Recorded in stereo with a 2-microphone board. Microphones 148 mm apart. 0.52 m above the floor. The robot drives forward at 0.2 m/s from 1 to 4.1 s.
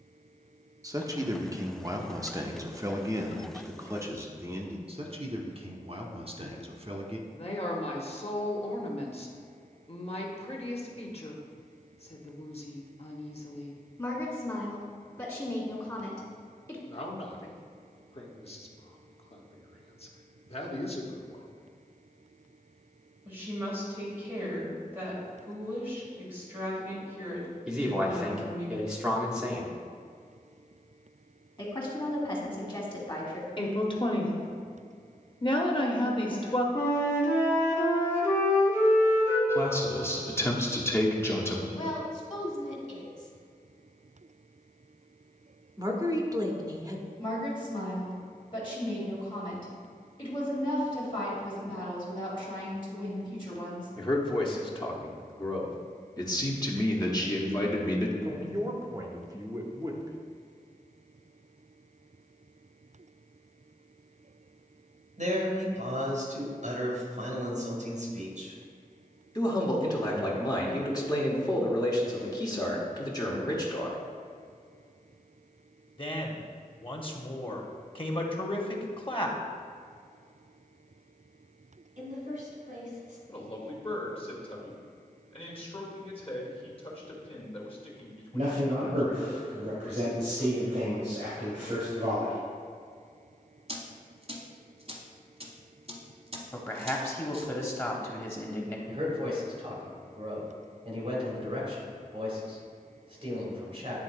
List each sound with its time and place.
0.8 s a man speaking: 25° right (ahead or behind), 0.7 m; by 4.8 s 20° right (ahead or behind), 0.8 m
4.9 s a man speaking: 40° right (ahead or behind), 0.9 m
7.3 s a woman speaking: 40° left (ahead or behind), 1.0 m
14.0 s a woman speaking: 20° left (ahead or behind), 1.4 m
16.9 s a man speaking: 45° left (ahead or behind), 1.0 m
23.2 s a woman speaking: 15° right (ahead or behind), 2.5 m
27.7 s a man speaking: 5° right (ahead or behind), 1.2 m
31.6 s a woman speaking: 30° left (ahead or behind), 1.5 m
33.6 s a woman speaking: 35° left (ahead or behind), 0.9 m
36.8 s a flute: 20° left (ahead or behind), 1.5 m
39.5 s a man speaking: 15° left (ahead or behind), 1.0 m
41.8 s a woman speaking: 50° left (ahead or behind), 1.7 m
45.8 s a woman speaking: 25° right (ahead or behind), 0.8 m
47.2 s a woman speaking: 35° left (ahead or behind), 2.5 m
54.0 s a man speaking: 35° left (ahead or behind), 1.1 m
56.2 s a man speaking: 25° left (ahead or behind), 1.0 m
58.2 s a man speaking: 25° right (ahead or behind), 1.0 m
65.2 s a man speaking: 55° right (ahead or behind), 2 m
69.3 s a man speaking: 25° left (ahead or behind), 1.3 m
76.0 s a man speaking: 35° left (ahead or behind), 0.9 m
82.0 s a woman speaking: 60° right (ahead or behind), 2.5 m
83.3 s a man speaking: 40° left (ahead or behind), 1.4 m
88.3 s a man speaking: 50° right (ahead or behind), 2 m
93.7 s a dropped coin: 40° right (ahead or behind), 0.9 m
96.5 s a man speaking: 15° left (ahead or behind), 1.0 m
98.9 s a man speaking: 35° right (ahead or behind), 2.5 m